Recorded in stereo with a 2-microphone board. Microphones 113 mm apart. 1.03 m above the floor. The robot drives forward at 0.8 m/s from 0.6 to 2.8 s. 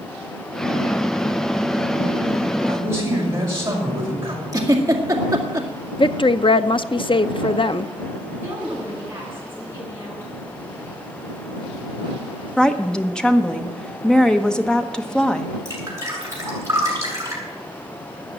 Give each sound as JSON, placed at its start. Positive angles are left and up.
{"t": 2.7, "sound": "a man speaking", "side_deg": -25, "distance_m": 6.0}
{"t": 4.5, "sound": "a giggle", "side_deg": -30, "distance_m": 2.0}
{"t": 6.0, "sound": "a woman speaking", "side_deg": 50, "distance_m": 0.5}
{"t": 8.4, "sound": "a woman speaking", "side_deg": -25, "distance_m": 9.5}
{"t": 12.6, "sound": "a woman speaking", "side_deg": 5, "distance_m": 1.0}
{"t": 15.7, "sound": "dripping", "side_deg": -25, "distance_m": 8.5}